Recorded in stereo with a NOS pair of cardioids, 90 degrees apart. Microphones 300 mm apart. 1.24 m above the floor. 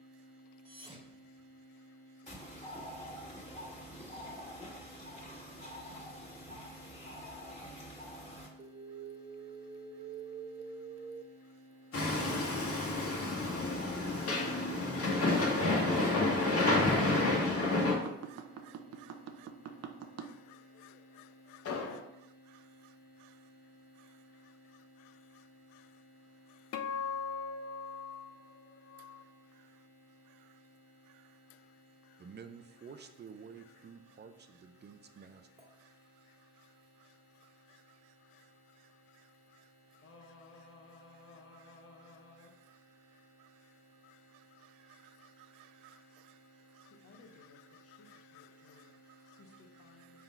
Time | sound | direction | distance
0.7 | a thud | 20° right | 1.6 m
2.3 | a bird | 20° left | 1.9 m
8.6 | an alarm | 20° right | 1.1 m
11.9 | hammering | 50° left | 1.6 m
18.1 | tapping | 55° right | 0.8 m
21.6 | an explosion | 55° left | 1.0 m
26.7 | a guitar | 55° left | 0.6 m
32.2 | a man speaking | 35° right | 0.7 m
35.6 | a clink | 20° right | 1.6 m
40.0 | singing | 45° left | 1.0 m
46.9 | a woman speaking | 50° left | 1.1 m